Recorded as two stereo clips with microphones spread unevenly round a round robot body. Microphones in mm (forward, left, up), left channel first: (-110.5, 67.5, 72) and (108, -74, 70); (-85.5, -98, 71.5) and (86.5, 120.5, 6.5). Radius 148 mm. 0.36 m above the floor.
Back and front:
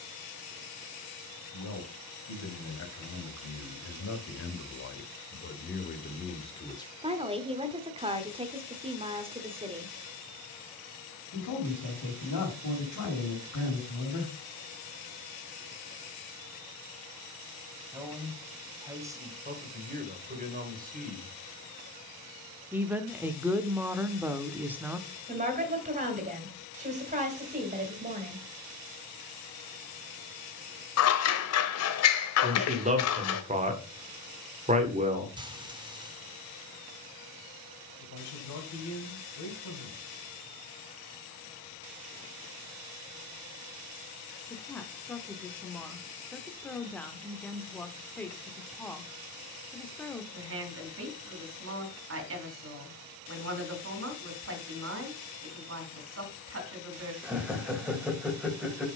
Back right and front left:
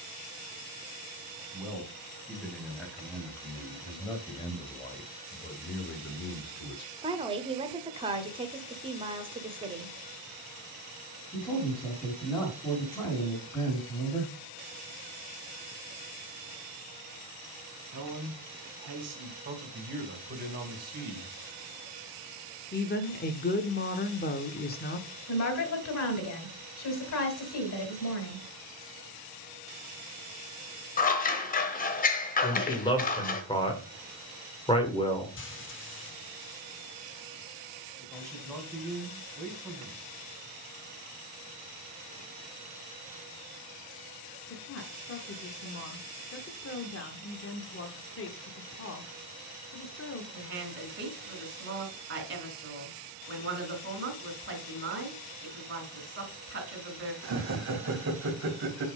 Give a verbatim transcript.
Well, keeping an economic meaning is not the end of life, but merely the means to its. Finally, he lent us a car to take us the few miles to the city. He told himself that he could not afford to try any experiments, however. Rolling, ice, and part of the year are put in on the sea. Even a good modern boat is not. When Margaret looked around again, she was surprised to see that it was morning. And she loved him right, right well. If I should talk to you, wait for me. The cat strutted with Samar, set the sparrow down, and began to wash his face with his paw. But the sparrow. The hands and feet were the smallest I ever saw. When one of the former was placed in mine, it was like the soft touch of a bird.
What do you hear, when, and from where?
1.5 s a man speaking: 135° left, 3 m; by 6.9 s 140° right, 1.3 m
7.0 s a woman speaking: 20° left, 1.3 m
11.3 s a man speaking: 155° left, 3 m
17.9 s a man speaking: 45° left, 2 m
19.4 s a man speaking: 20° left, 2.5 m
22.7 s a woman speaking: 100° right, 0.9 m
25.3 s a woman speaking: 95° right, 2.5 m
31.0 s scissors: 165° left, 1.1 m
32.4 s a man speaking: 50° right, 1.5 m
35.4 s frying: 95° right, 1.2 m
38.0 s a man speaking: 140° left, 2.5 m
44.5 s a woman speaking: 130° right, 1.0 m
50.3 s a woman speaking: 10° left, 3 m
57.2 s laughter: 50° left, 2.5 m